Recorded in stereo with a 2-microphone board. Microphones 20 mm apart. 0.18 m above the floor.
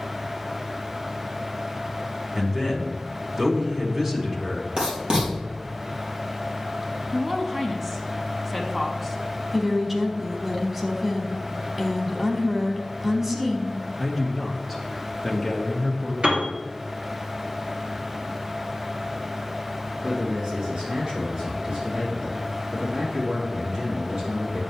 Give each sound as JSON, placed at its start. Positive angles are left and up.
{"t": 2.4, "sound": "a man speaking", "side_deg": -30, "distance_m": 1.7}
{"t": 4.8, "sound": "writing", "side_deg": -60, "distance_m": 4.0}
{"t": 7.1, "sound": "a woman speaking", "side_deg": -15, "distance_m": 1.3}
{"t": 9.5, "sound": "a woman speaking", "side_deg": -15, "distance_m": 1.2}
{"t": 14.0, "sound": "a man speaking", "side_deg": -10, "distance_m": 1.9}
{"t": 16.2, "sound": "a piano", "side_deg": -70, "distance_m": 2.5}
{"t": 20.0, "sound": "a man speaking", "side_deg": -55, "distance_m": 3.5}